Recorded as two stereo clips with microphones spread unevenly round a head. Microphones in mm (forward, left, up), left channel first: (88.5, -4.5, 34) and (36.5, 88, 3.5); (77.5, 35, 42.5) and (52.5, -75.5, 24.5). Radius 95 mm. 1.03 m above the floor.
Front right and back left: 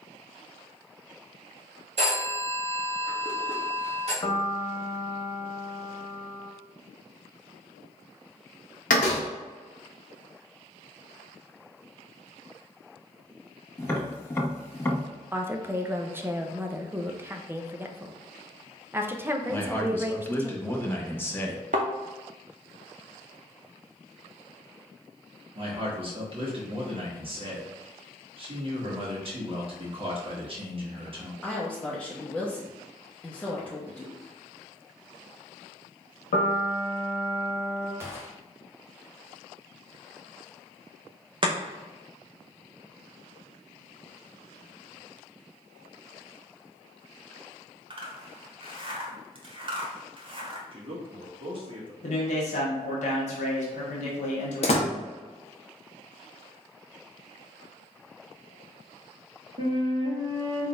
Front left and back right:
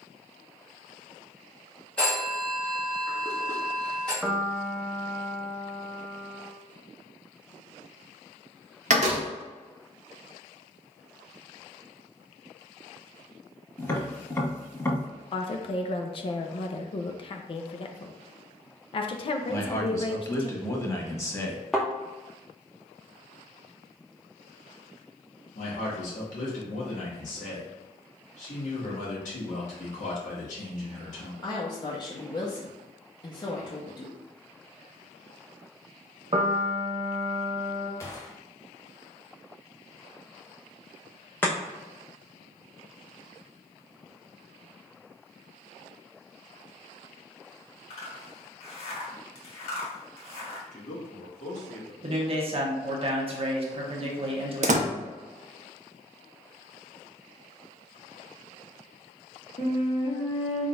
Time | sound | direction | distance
2.0 | a phone ringing | 160° left | 0.9 m
4.2 | a piano | 55° right | 0.7 m
8.9 | a door slam | 95° right | 1.0 m
13.8 | tapping | 10° left | 1.4 m
15.3 | a woman speaking | 90° left | 0.5 m
19.5 | a man speaking | 10° left | 1.4 m
21.7 | a thud | 160° left | 0.6 m
25.6 | a man speaking | 95° left | 1.8 m
31.4 | a woman speaking | 30° left | 0.8 m
36.3 | a piano | 75° right | 1.1 m
38.0 | a gunshot | 140° left | 0.7 m
41.4 | chopping | 155° left | 0.7 m
47.9 | a zipper | 80° left | 1.0 m
50.7 | a man speaking | 95° left | 1.7 m
52.0 | a man speaking | 90° right | 0.9 m
54.6 | a door slam | 90° right | 0.6 m
59.6 | a flute | 125° left | 1.4 m